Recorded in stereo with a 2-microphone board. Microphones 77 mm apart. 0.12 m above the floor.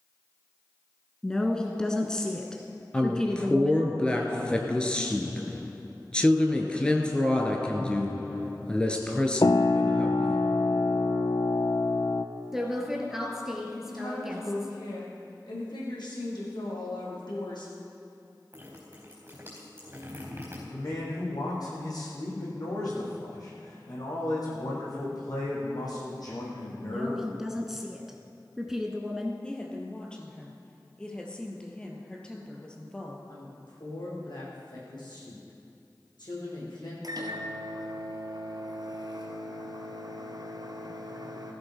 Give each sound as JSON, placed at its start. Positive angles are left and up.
{"t": 1.2, "sound": "a woman speaking", "side_deg": 10, "distance_m": 1.1}
{"t": 2.9, "sound": "a woman speaking", "side_deg": 15, "distance_m": 1.5}
{"t": 9.4, "sound": "a piano", "side_deg": 70, "distance_m": 0.7}
{"t": 12.5, "sound": "a woman speaking", "side_deg": -5, "distance_m": 2.5}
{"t": 13.9, "sound": "a woman speaking", "side_deg": 75, "distance_m": 5.5}
{"t": 18.5, "sound": "dripping", "side_deg": -30, "distance_m": 4.0}
{"t": 20.7, "sound": "a man speaking", "side_deg": 60, "distance_m": 5.5}
{"t": 26.9, "sound": "a woman speaking", "side_deg": -5, "distance_m": 1.0}
{"t": 29.4, "sound": "a woman speaking", "side_deg": 10, "distance_m": 2.5}
{"t": 33.3, "sound": "a woman speaking", "side_deg": 75, "distance_m": 5.5}
{"t": 37.0, "sound": "a microwave", "side_deg": -60, "distance_m": 1.7}